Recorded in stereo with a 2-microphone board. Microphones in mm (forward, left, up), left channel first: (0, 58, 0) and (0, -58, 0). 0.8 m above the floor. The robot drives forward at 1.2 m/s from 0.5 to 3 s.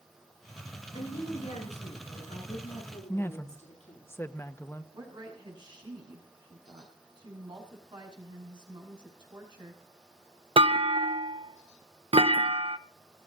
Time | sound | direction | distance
0.9 | a woman speaking | 80° left | 8 m
3.1 | a woman speaking | 20° left (ahead or behind) | 1.0 m
4.9 | a woman speaking | 35° right (ahead or behind) | 6.5 m
10.6 | a clunk | 50° right (ahead or behind) | 0.6 m